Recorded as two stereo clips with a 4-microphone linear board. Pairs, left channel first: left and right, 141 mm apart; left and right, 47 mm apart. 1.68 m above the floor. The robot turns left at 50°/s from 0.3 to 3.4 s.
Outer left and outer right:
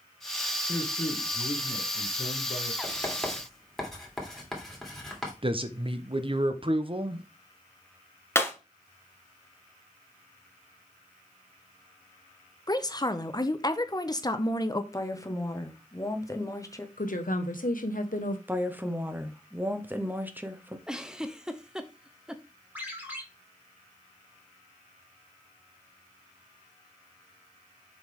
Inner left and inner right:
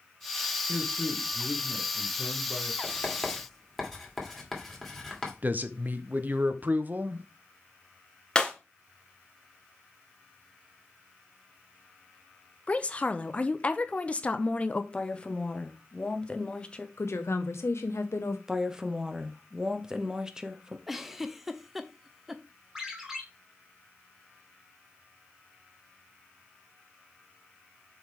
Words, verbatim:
Here's two, isn't it? And turned by... Does it meet with your approval? Grace Harlow, are you ever going to stop mourning oak fire from water? Warmth and moisture. Could your conversation have been oak fire from water? Warmth and moisture from...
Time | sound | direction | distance
0.7 | a man speaking | 155° left | 1.3 m
2.8 | writing | 30° left (ahead or behind) | 2.5 m
5.4 | a man speaking | 40° right (ahead or behind) | 0.8 m
8.3 | breaking glass | 20° left (ahead or behind) | 1.7 m
12.7 | a woman speaking | 30° left (ahead or behind) | 0.8 m
14.9 | a woman speaking | 25° left (ahead or behind) | 1.1 m
17.0 | a woman speaking | 75° left (ahead or behind) | 1.2 m
18.5 | a woman speaking | 15° right (ahead or behind) | 1.0 m
20.9 | a giggle | 5° right (ahead or behind) | 0.7 m
22.8 | a ringtone | 10° right (ahead or behind) | 2.5 m